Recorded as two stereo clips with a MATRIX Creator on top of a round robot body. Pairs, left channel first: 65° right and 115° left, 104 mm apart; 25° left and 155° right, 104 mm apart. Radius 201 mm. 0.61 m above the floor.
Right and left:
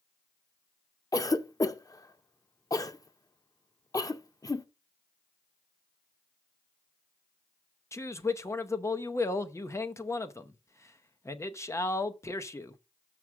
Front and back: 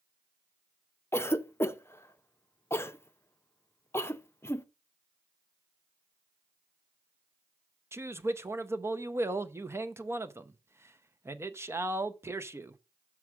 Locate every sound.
1.1 s a cough: 30° right, 1.0 m
7.9 s a man speaking: 110° right, 1.0 m